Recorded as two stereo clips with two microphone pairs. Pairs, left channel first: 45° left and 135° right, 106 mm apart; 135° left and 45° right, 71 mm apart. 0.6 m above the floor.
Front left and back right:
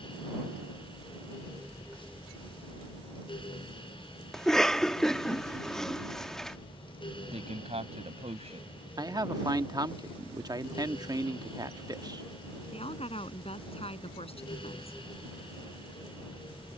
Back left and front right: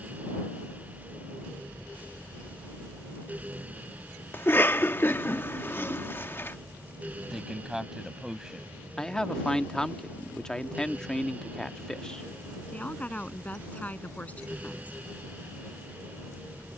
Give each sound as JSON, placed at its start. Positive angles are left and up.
{"t": 4.3, "sound": "a cough", "azimuth_deg": 125}
{"t": 7.3, "sound": "a man speaking", "azimuth_deg": -130}
{"t": 9.0, "sound": "a man speaking", "azimuth_deg": -150}
{"t": 12.7, "sound": "a woman speaking", "azimuth_deg": 65}